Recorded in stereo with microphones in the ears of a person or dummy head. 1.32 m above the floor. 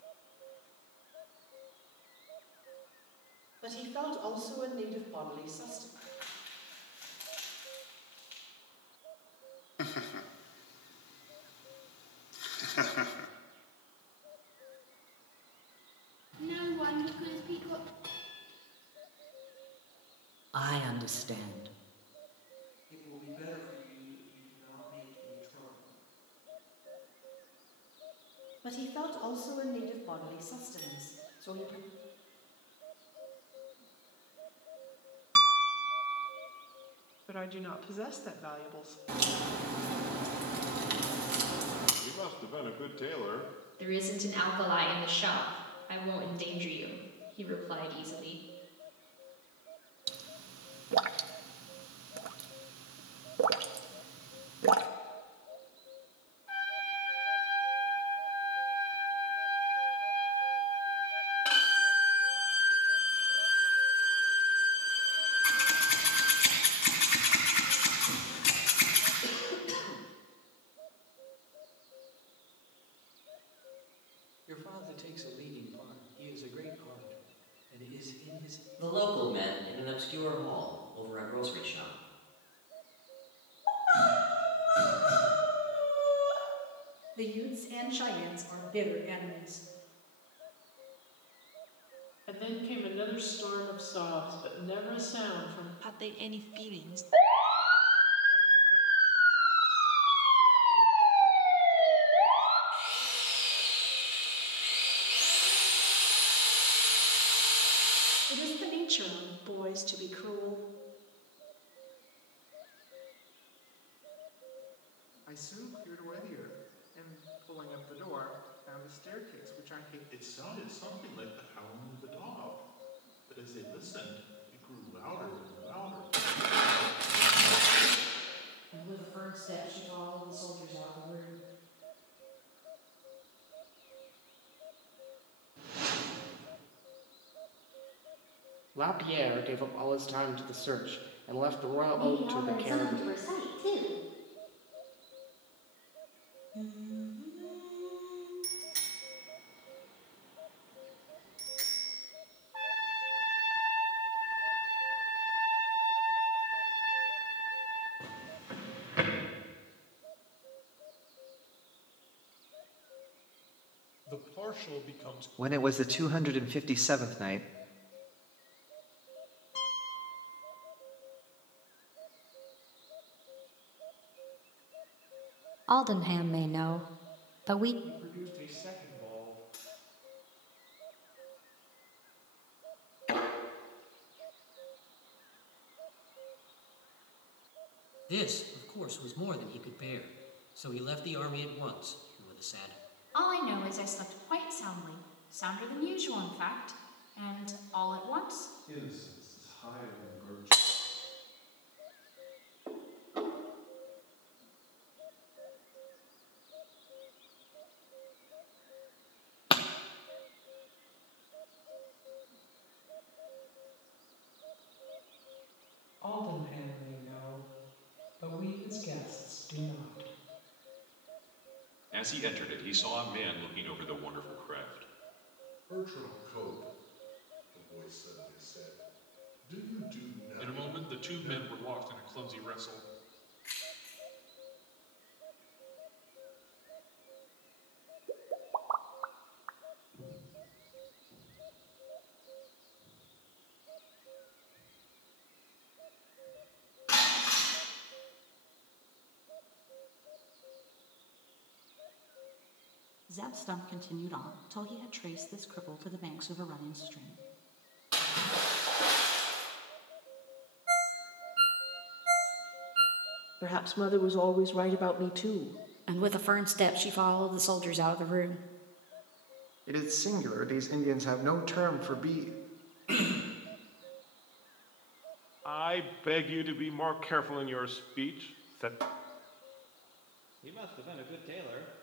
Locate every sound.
3.6 s a woman speaking: 50° right (ahead or behind), 5.5 m
6.0 s crumpling: 10° right (ahead or behind), 5.5 m
9.8 s laughter: 65° left (ahead or behind), 0.9 m
16.3 s a child speaking: 70° right (ahead or behind), 1.6 m
18.0 s a bell: 20° right (ahead or behind), 4 m
20.5 s a man speaking: 70° right (ahead or behind), 1.4 m
22.9 s a woman speaking: 45° left (ahead or behind), 6.5 m
28.6 s a woman speaking: 35° left (ahead or behind), 2.5 m
30.8 s a clink: 60° right (ahead or behind), 6.5 m
35.4 s a piano: 15° right (ahead or behind), 2.5 m
37.3 s a woman speaking: 5° left (ahead or behind), 1.4 m
39.1 s a crack: 55° right (ahead or behind), 2.5 m
42.0 s a man speaking: 25° left (ahead or behind), 1.7 m
43.8 s a woman speaking: 45° right (ahead or behind), 3 m
50.1 s a pop: 80° right, 0.5 m
56.5 s a trumpet: 65° right (ahead or behind), 6 m
61.5 s a violin: 10° left (ahead or behind), 4 m
65.4 s scissors: 60° left (ahead or behind), 2.5 m
69.2 s a cough: 30° left (ahead or behind), 1.8 m
74.5 s a man speaking: 70° right (ahead or behind), 3 m
78.8 s a man speaking: 50° right (ahead or behind), 6.5 m
83.7 s crying: 45° left (ahead or behind), 4.5 m
87.2 s a woman speaking: 50° right (ahead or behind), 3 m
92.3 s a woman speaking: 35° left (ahead or behind), 3 m
95.8 s a woman speaking: 45° right (ahead or behind), 0.7 m
97.1 s a siren: 25° right (ahead or behind), 2.5 m; by 102.6 s 35° right (ahead or behind), 2.5 m
102.7 s a drill: 10° right (ahead or behind), 4 m
108.3 s a woman speaking: 70° right (ahead or behind), 3 m
115.3 s a man speaking: 45° left (ahead or behind), 2 m
120.1 s a man speaking: 10° left (ahead or behind), 4.5 m
126.1 s tearing paper: 55° right (ahead or behind), 0.7 m
128.7 s a woman speaking: 80° right, 5 m
135.6 s a whoosh: 55° right (ahead or behind), 0.6 m
138.8 s a man speaking: 35° right (ahead or behind), 1.3 m
142.0 s a woman speaking: 15° left (ahead or behind), 3 m
146.5 s singing: 35° right (ahead or behind), 2.5 m
148.4 s a bicycle bell: 60° right (ahead or behind), 5.5 m
152.5 s a trumpet: 20° right (ahead or behind), 4 m
158.0 s a drawer: 20° right (ahead or behind), 2.5 m
164.1 s a man speaking: 15° left (ahead or behind), 1.2 m
165.4 s a man speaking: 5° right (ahead or behind), 0.5 m
169.6 s a piano: 30° left (ahead or behind), 2.0 m
175.7 s a woman speaking: 20° right (ahead or behind), 0.6 m
177.8 s a man speaking: 80° right, 6.5 m
179.5 s a dropped coin: 25° left (ahead or behind), 4.5 m
183.1 s a thud: 45° left (ahead or behind), 4.5 m
188.1 s a man speaking: 85° left, 1.4 m
193.1 s a woman speaking: 65° left (ahead or behind), 2 m
198.7 s a man speaking: 5° left (ahead or behind), 8 m
200.5 s breaking glass: 10° right (ahead or behind), 0.5 m
202.7 s dishes clattering: 25° right (ahead or behind), 3 m
209.5 s a pop: 30° left (ahead or behind), 0.6 m
216.0 s a woman speaking: 40° left (ahead or behind), 6 m
221.9 s a man speaking: 50° right (ahead or behind), 2.5 m
225.7 s a man speaking: 50° right (ahead or behind), 5.5 m
230.4 s a man speaking: 30° right (ahead or behind), 3 m
233.4 s keys jangling: 15° left (ahead or behind), 4 m
238.1 s a pop: 80° right, 0.5 m
239.9 s breathing: 5° right (ahead or behind), 4 m
246.9 s breaking glass: 20° left (ahead or behind), 7.5 m
253.1 s a woman speaking: 10° right (ahead or behind), 0.8 m
257.9 s a splash: 85° right, 8 m
260.7 s a ringtone: 35° right (ahead or behind), 1.0 m
263.4 s a woman speaking: 20° left (ahead or behind), 0.6 m
265.9 s a woman speaking: 45° right (ahead or behind), 0.6 m
269.7 s a man speaking: 80° right, 0.8 m
272.9 s throat clearing: 40° right (ahead or behind), 2 m
275.4 s a man speaking: 5° left (ahead or behind), 0.6 m
278.8 s a cupboard door: 55° right (ahead or behind), 0.9 m
280.4 s a man speaking: 35° right (ahead or behind), 0.8 m